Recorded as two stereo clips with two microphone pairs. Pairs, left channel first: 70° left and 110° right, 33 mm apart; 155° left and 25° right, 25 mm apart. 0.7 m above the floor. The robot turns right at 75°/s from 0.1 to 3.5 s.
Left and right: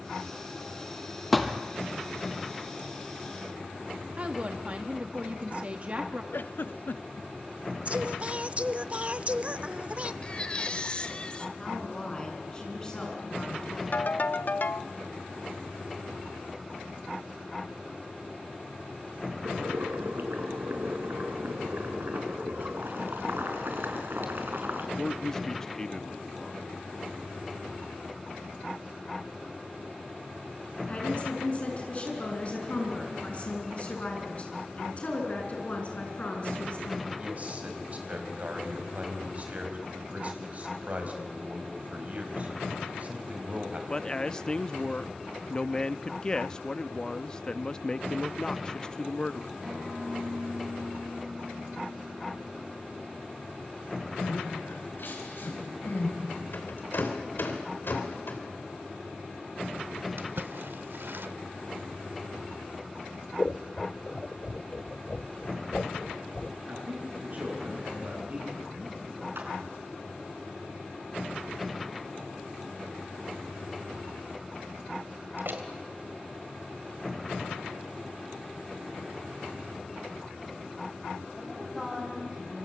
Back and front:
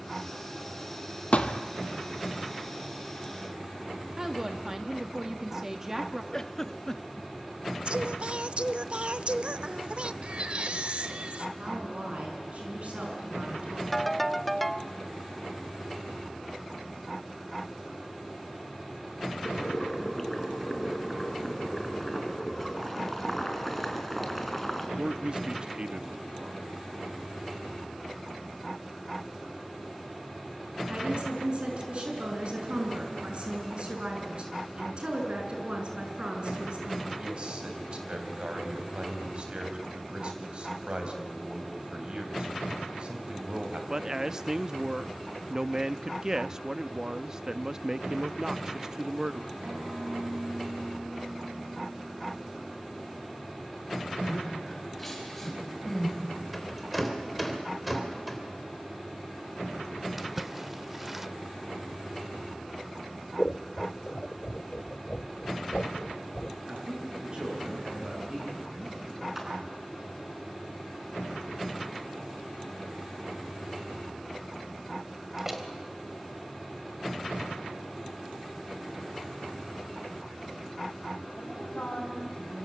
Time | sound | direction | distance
1.3 | a thud | 160° left | 1.4 m
4.2 | a woman speaking | 80° right | 1.3 m
6.3 | a giggle | 90° left | 0.5 m
7.8 | singing | 55° right | 0.7 m
10.2 | a baby crying | 15° left | 1.6 m
11.6 | a woman speaking | 5° left | 8.5 m
13.9 | a ringtone | 80° left | 0.8 m
19.4 | boiling | 115° right | 3.5 m
25.0 | a man speaking | 5° left | 0.7 m
30.9 | a woman speaking | 20° left | 7 m
37.2 | a man speaking | 60° right | 4.5 m
43.9 | a man speaking | 25° left | 0.5 m
49.6 | a guitar | 35° right | 6 m
54.2 | crying | 75° left | 5.5 m
56.5 | a rattle | 70° left | 3 m
60.2 | a splash | 100° right | 0.9 m
63.4 | scissors | 135° left | 0.9 m
66.7 | a man speaking | 70° right | 10 m
69.3 | a clap | 95° right | 5.5 m
75.4 | a door slam | 100° right | 2.5 m
81.4 | a woman speaking | 165° left | 5 m